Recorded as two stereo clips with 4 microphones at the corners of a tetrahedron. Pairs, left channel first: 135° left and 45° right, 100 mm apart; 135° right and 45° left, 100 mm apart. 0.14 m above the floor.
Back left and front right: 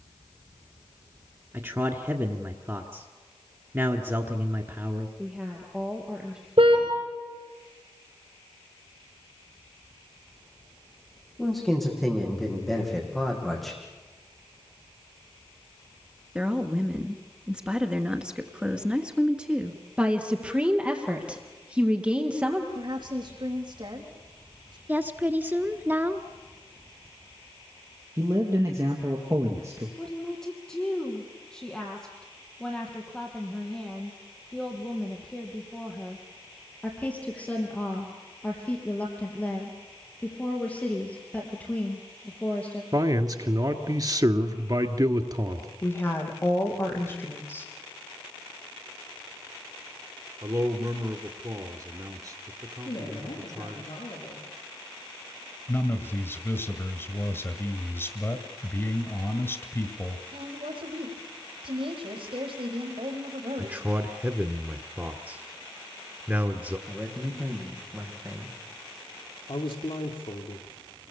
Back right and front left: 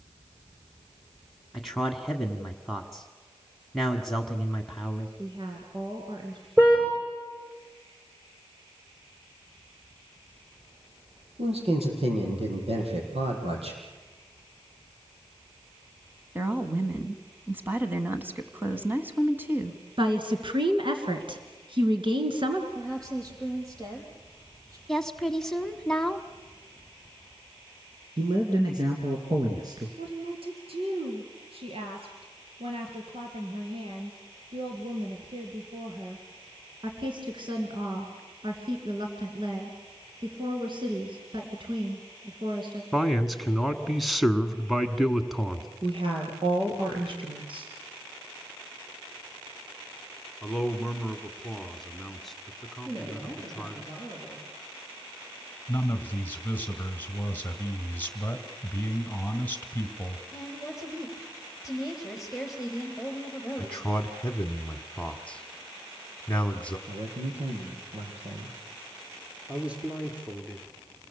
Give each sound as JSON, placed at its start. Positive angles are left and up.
{"t": 1.5, "sound": "a man speaking", "azimuth_deg": -45, "distance_m": 1.4}
{"t": 5.2, "sound": "a woman speaking", "azimuth_deg": 35, "distance_m": 2.5}
{"t": 6.6, "sound": "a car horn", "azimuth_deg": -30, "distance_m": 5.5}
{"t": 11.4, "sound": "a man speaking", "azimuth_deg": 45, "distance_m": 5.5}
{"t": 16.4, "sound": "a woman speaking", "azimuth_deg": 20, "distance_m": 1.4}
{"t": 20.0, "sound": "a woman speaking", "azimuth_deg": 30, "distance_m": 2.5}
{"t": 22.8, "sound": "a woman speaking", "azimuth_deg": -10, "distance_m": 5.5}
{"t": 24.9, "sound": "a woman speaking", "azimuth_deg": -55, "distance_m": 1.1}
{"t": 28.2, "sound": "a man speaking", "azimuth_deg": 5, "distance_m": 2.0}
{"t": 30.0, "sound": "a woman speaking", "azimuth_deg": 55, "distance_m": 3.0}
{"t": 36.8, "sound": "a woman speaking", "azimuth_deg": 65, "distance_m": 3.0}
{"t": 42.9, "sound": "a man speaking", "azimuth_deg": -45, "distance_m": 1.3}
{"t": 45.8, "sound": "a woman speaking", "azimuth_deg": 70, "distance_m": 4.5}
{"t": 50.4, "sound": "a man speaking", "azimuth_deg": -50, "distance_m": 1.6}
{"t": 52.9, "sound": "a woman speaking", "azimuth_deg": 100, "distance_m": 7.0}
{"t": 55.7, "sound": "a man speaking", "azimuth_deg": 170, "distance_m": 1.5}
{"t": 60.3, "sound": "a woman speaking", "azimuth_deg": -45, "distance_m": 4.0}
{"t": 63.6, "sound": "a man speaking", "azimuth_deg": -75, "distance_m": 1.2}
{"t": 66.9, "sound": "a man speaking", "azimuth_deg": 35, "distance_m": 5.5}
{"t": 69.5, "sound": "a man speaking", "azimuth_deg": 120, "distance_m": 2.5}